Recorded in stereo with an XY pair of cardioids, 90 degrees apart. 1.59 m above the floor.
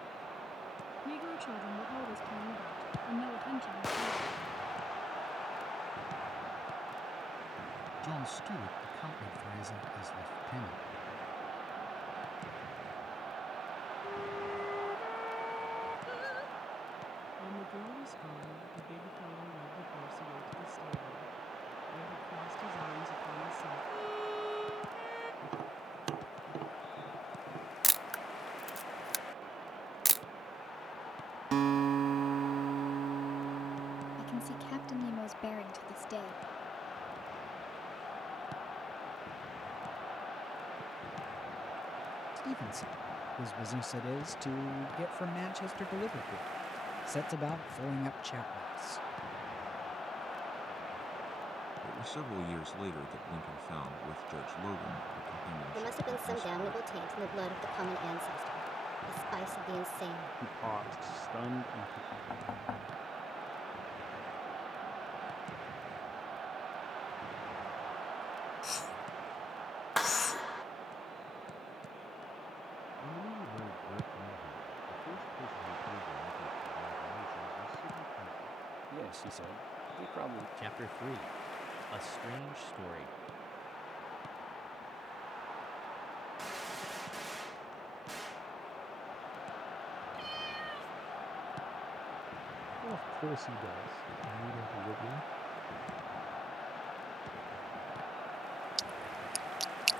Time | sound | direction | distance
1.1 | a woman speaking | 25° left | ?
3.8 | an explosion | 30° left | ?
8.0 | a man speaking | 15° left | ?
14.0 | a flute | 30° left | ?
16.1 | singing | 20° left | ?
17.4 | a woman speaking | 10° left | ?
23.9 | a violin | straight ahead | ?
25.4 | tapping | 70° right | ?
27.8 | a camera shutter | 5° right | ?
31.5 | a guitar | 55° right | ?
34.2 | a woman speaking | 50° left | ?
42.4 | a man speaking | 25° left | ?
51.8 | a man speaking | 10° left | ?
55.7 | a woman speaking | 20° right | ?
60.4 | a man speaking | 10° left | ?
62.1 | knocking | 55° left | ?
68.6 | a whoosh | 55° left | ?
70.0 | a clap | 10° left | ?
73.0 | a man speaking | 45° left | ?
78.9 | a man speaking | 55° right | ?
80.6 | a man speaking | straight ahead | ?
86.4 | a gunshot | 10° right | ?
90.1 | a cat meowing | 15° right | ?
92.8 | a man speaking | 20° right | ?
98.8 | a splash | 15° right | ?